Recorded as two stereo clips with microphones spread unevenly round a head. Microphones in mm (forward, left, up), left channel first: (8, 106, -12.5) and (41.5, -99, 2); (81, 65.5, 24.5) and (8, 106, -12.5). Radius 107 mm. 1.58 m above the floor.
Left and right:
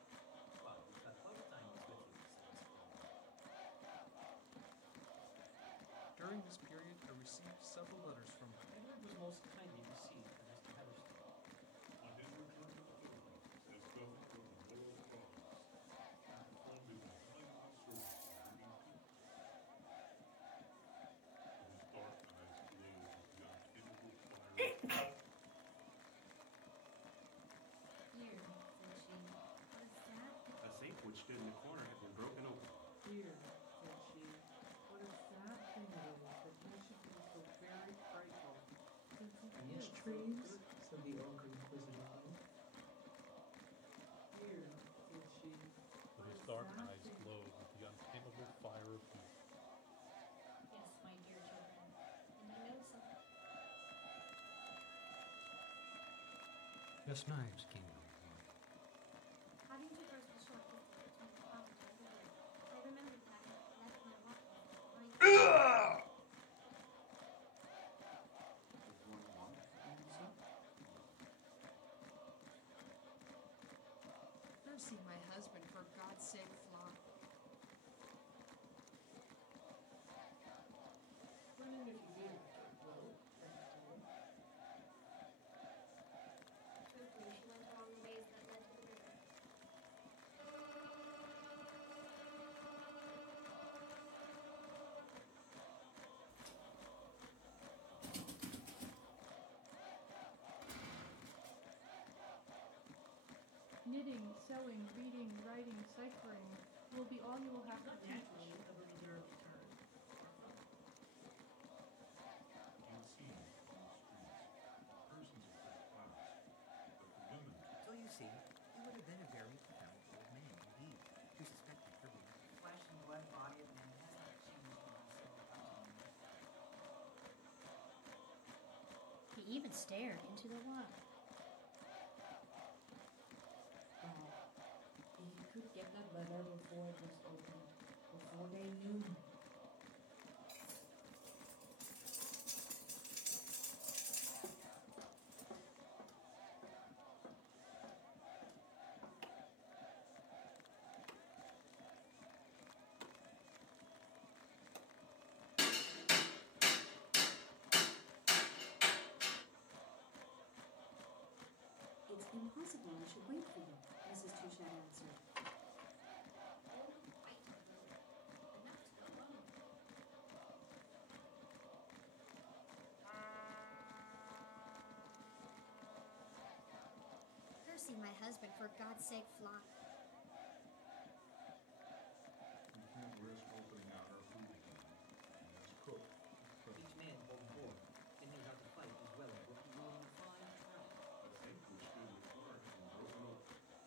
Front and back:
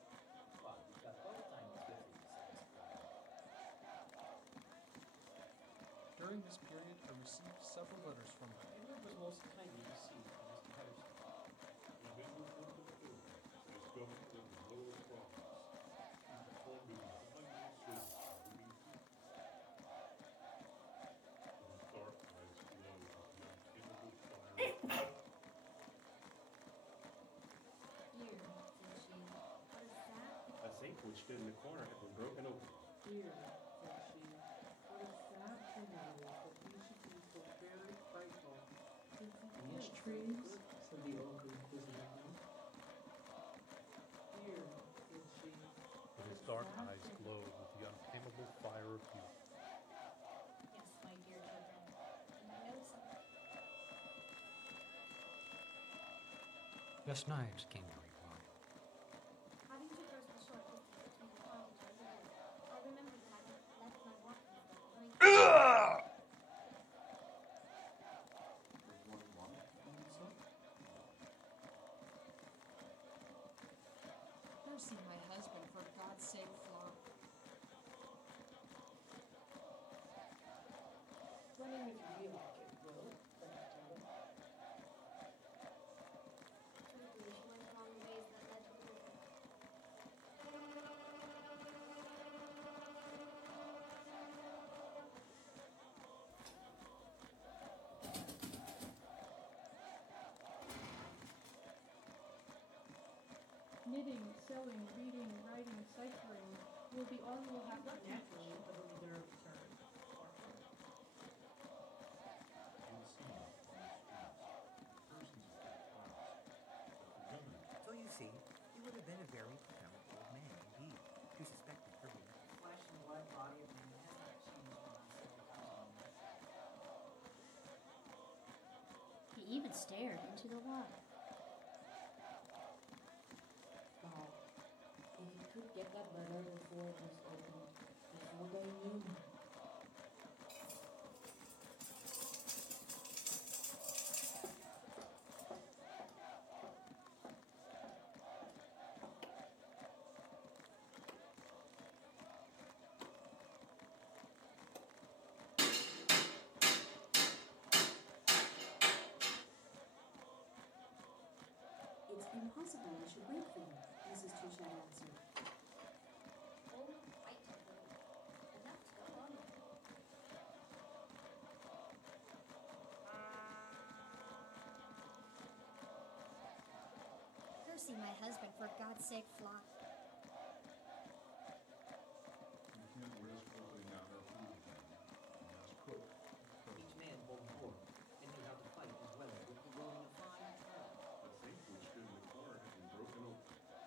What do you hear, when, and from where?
0.6 s a man speaking: 95° right, 3.5 m
6.2 s a man speaking: 145° left, 0.6 m
8.7 s a man speaking: 145° right, 1.5 m
12.0 s a man speaking: 75° right, 4 m
17.9 s a dropped coin: 115° right, 2.5 m
21.6 s a man speaking: 110° right, 2.5 m
24.6 s a sneeze: 125° right, 0.9 m
28.1 s a woman speaking: 105° right, 2.5 m
30.6 s a man speaking: 90° right, 1.2 m
33.0 s a woman speaking: 145° right, 0.9 m
39.6 s a woman speaking: 155° right, 1.6 m
44.3 s a woman speaking: 125° right, 2 m
46.2 s a man speaking: 30° left, 0.6 m
50.7 s a woman speaking: 120° right, 2.5 m
53.2 s a violin: 85° right, 6 m
57.1 s a man speaking: 60° left, 0.6 m
59.7 s a woman speaking: 120° right, 2 m
65.2 s a scream: 50° left, 0.7 m
68.9 s a man speaking: 85° right, 3 m
74.7 s a woman speaking: 145° left, 0.7 m
81.6 s a woman speaking: 70° right, 5.5 m
86.9 s a woman speaking: 80° right, 4 m
90.4 s a violin: 95° right, 3 m
96.3 s footsteps: 85° right, 3.5 m; by 99.3 s 130° right, 2.5 m
100.6 s a gunshot: 75° right, 2 m
103.8 s a woman speaking: 105° right, 0.7 m
107.7 s a man speaking: 100° right, 5 m
112.8 s a man speaking: 105° right, 3.5 m
117.8 s a man speaking: 75° left, 0.6 m
122.4 s a man speaking: 85° right, 4.5 m
129.4 s a woman speaking: 35° right, 0.8 m
134.0 s a woman speaking: 140° right, 1.1 m
140.5 s cutlery clinking: 120° right, 3 m
144.4 s footsteps: 110° right, 2.5 m; by 149.1 s 85° right, 4.5 m
149.2 s chopping: 55° right, 1.2 m
155.6 s hammering: 170° right, 1.5 m
162.1 s a woman speaking: 115° right, 2.5 m
165.3 s dishes clattering: 155° right, 0.7 m
166.7 s a woman speaking: 110° right, 3 m
173.0 s a trumpet: 170° right, 2 m
177.7 s a woman speaking: 150° left, 0.6 m
182.7 s a man speaking: 60° right, 1.0 m
186.8 s a man speaking: 105° right, 3 m
189.6 s a man speaking: 75° right, 2 m
191.2 s a man speaking: 80° right, 4 m